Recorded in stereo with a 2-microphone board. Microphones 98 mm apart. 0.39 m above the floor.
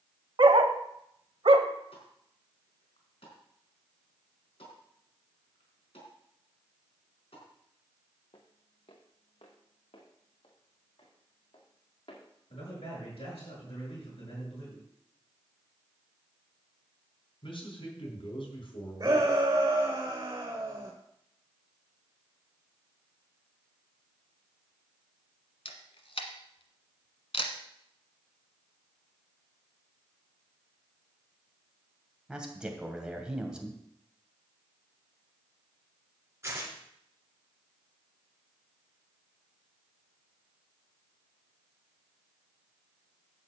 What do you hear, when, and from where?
0.4 s a dog barking: 55° right (ahead or behind), 0.8 m; by 1.7 s 65° right (ahead or behind), 0.9 m
1.9 s a pop: 75° left (ahead or behind), 4.5 m
8.3 s footsteps: 70° left (ahead or behind), 2 m
12.5 s a man speaking: 75° left (ahead or behind), 7 m
17.4 s a man speaking: 65° left (ahead or behind), 4 m
19.0 s a shout: 45° right (ahead or behind), 1.2 m
25.6 s a camera shutter: 70° left (ahead or behind), 1.4 m
32.3 s a man speaking: 10° right (ahead or behind), 2 m
36.4 s tearing paper: 30° right (ahead or behind), 3.5 m